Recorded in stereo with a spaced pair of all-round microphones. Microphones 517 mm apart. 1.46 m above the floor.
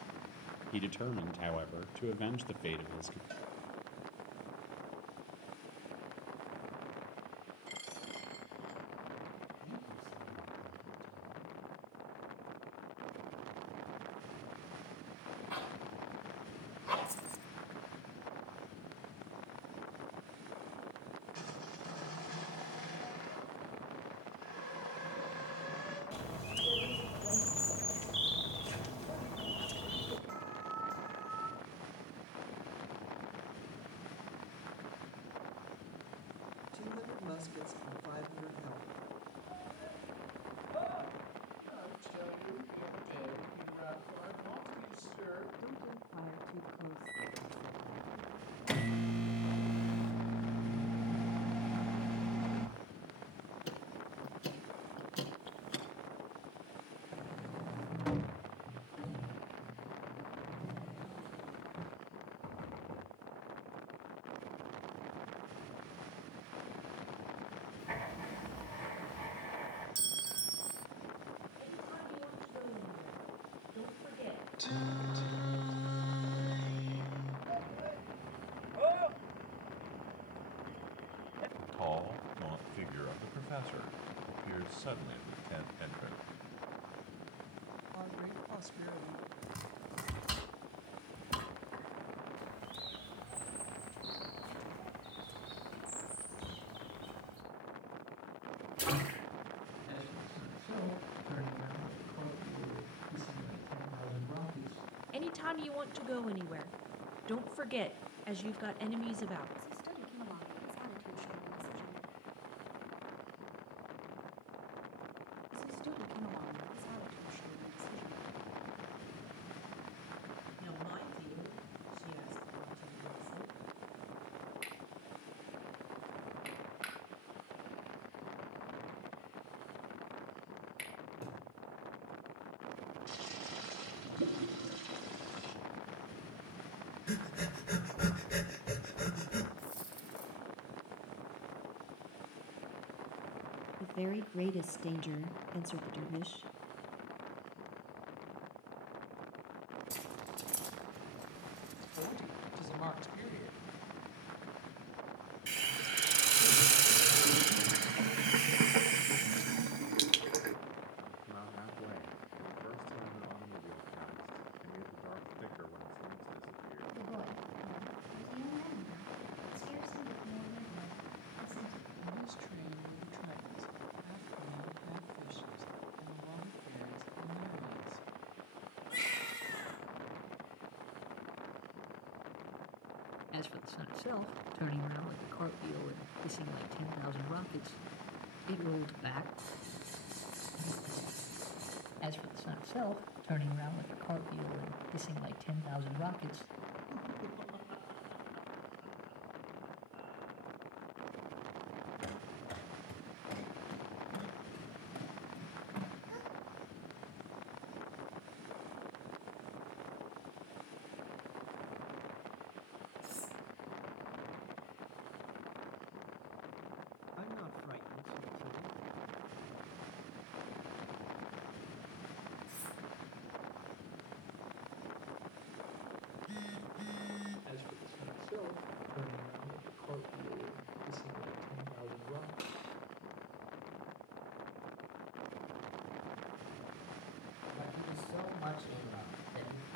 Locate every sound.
0.7 s a man speaking: 15° left (ahead or behind), 0.7 m
3.3 s a cowbell: 50° right (ahead or behind), 3 m
7.7 s a dropped coin: 25° left (ahead or behind), 1.9 m
9.6 s a man speaking: 30° left (ahead or behind), 7 m
15.5 s a zipper: 35° right (ahead or behind), 6.5 m
17.1 s keys jangling: 5° left (ahead or behind), 0.8 m
21.4 s sawing: 40° left (ahead or behind), 5.5 m
26.1 s a bird: 10° left (ahead or behind), 2 m
30.3 s an alarm: 70° right (ahead or behind), 3 m
36.7 s a woman speaking: 25° right (ahead or behind), 3 m
39.4 s a shout: 55° right (ahead or behind), 6.5 m
41.5 s a man speaking: 50° right (ahead or behind), 9.5 m
45.6 s a woman speaking: 35° left (ahead or behind), 0.6 m
47.1 s a microwave: centre (ahead or behind), 1.4 m
53.7 s ticking: 25° left (ahead or behind), 1.4 m
57.1 s a sliding door: centre (ahead or behind), 0.6 m
62.4 s knocking: 75° right (ahead or behind), 4.5 m
67.8 s writing: 60° right (ahead or behind), 6 m
70.0 s a clink: 50° right (ahead or behind), 0.6 m
71.6 s a woman speaking: 85° right, 3.5 m
74.6 s singing: 20° left (ahead or behind), 0.9 m
77.5 s a shout: 15° right (ahead or behind), 0.6 m
81.6 s a man speaking: 65° right (ahead or behind), 0.9 m
87.9 s a woman speaking: 55° right (ahead or behind), 0.8 m
89.4 s chopping: 15° right (ahead or behind), 3.5 m
92.4 s a bird: 60° right (ahead or behind), 2 m
96.4 s a splash: 40° right (ahead or behind), 6 m
99.9 s a man speaking: 30° right (ahead or behind), 5.5 m
105.1 s a woman speaking: centre (ahead or behind), 1.0 m
109.6 s a woman speaking: 45° right (ahead or behind), 2.5 m
115.5 s a woman speaking: 60° right (ahead or behind), 2.5 m
120.6 s a woman speaking: 30° right (ahead or behind), 5 m
124.6 s cutlery clinking: centre (ahead or behind), 4.5 m
131.2 s a thud: 30° right (ahead or behind), 1.3 m
133.1 s a toilet flushing: 85° right, 1.7 m
137.1 s breathing: 15° left (ahead or behind), 1.2 m
139.6 s a dropped coin: 65° right (ahead or behind), 3 m
143.8 s a woman speaking: 15° left (ahead or behind), 0.8 m
149.9 s keys jangling: 80° right, 1.9 m
152.0 s a woman speaking: 70° left (ahead or behind), 1.7 m
155.5 s a hiss: 60° right (ahead or behind), 0.5 m
161.0 s a man speaking: 25° left (ahead or behind), 1.0 m
166.9 s a woman speaking: centre (ahead or behind), 8 m
172.0 s a woman speaking: 45° right (ahead or behind), 1.2 m
178.9 s a baby crying: 5° left (ahead or behind), 3 m
183.3 s a man speaking: 30° left (ahead or behind), 0.6 m
189.4 s scissors: 50° right (ahead or behind), 3.5 m
192.0 s a man speaking: 60° left (ahead or behind), 1.2 m
196.9 s laughter: 30° right (ahead or behind), 1.3 m
202.0 s running footsteps: 15° left (ahead or behind), 7 m; by 205.9 s 35° left (ahead or behind), 8.5 m
206.1 s a gasp: 55° right (ahead or behind), 3 m
213.0 s cutlery clinking: 5° left (ahead or behind), 8 m
217.2 s a man speaking: 35° left (ahead or behind), 1.0 m
222.5 s cutlery clinking: 70° right (ahead or behind), 6 m
226.0 s a phone buzzing: 15° left (ahead or behind), 2 m
227.5 s a man speaking: 30° right (ahead or behind), 3.5 m
232.4 s a gunshot: 30° right (ahead or behind), 1.6 m
237.5 s a man speaking: 85° right, 4 m